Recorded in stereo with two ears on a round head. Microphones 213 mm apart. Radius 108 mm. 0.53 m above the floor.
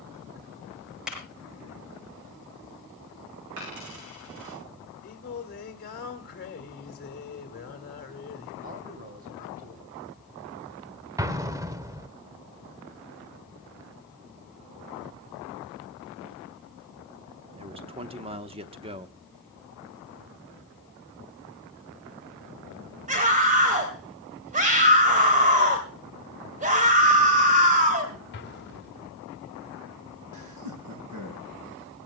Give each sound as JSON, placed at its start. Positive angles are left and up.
{"t": 1.1, "sound": "a clap", "side_deg": -5, "distance_m": 8.5}
{"t": 3.6, "sound": "a dropped coin", "side_deg": -80, "distance_m": 9.5}
{"t": 5.0, "sound": "singing", "side_deg": 45, "distance_m": 2.5}
{"t": 8.6, "sound": "a man speaking", "side_deg": -40, "distance_m": 4.0}
{"t": 11.2, "sound": "an explosion", "side_deg": -15, "distance_m": 1.0}
{"t": 17.6, "sound": "a man speaking", "side_deg": -25, "distance_m": 0.9}
{"t": 23.1, "sound": "a scream", "side_deg": -35, "distance_m": 2.5}
{"t": 28.3, "sound": "an explosion", "side_deg": 50, "distance_m": 1.5}
{"t": 30.3, "sound": "laughter", "side_deg": -80, "distance_m": 6.0}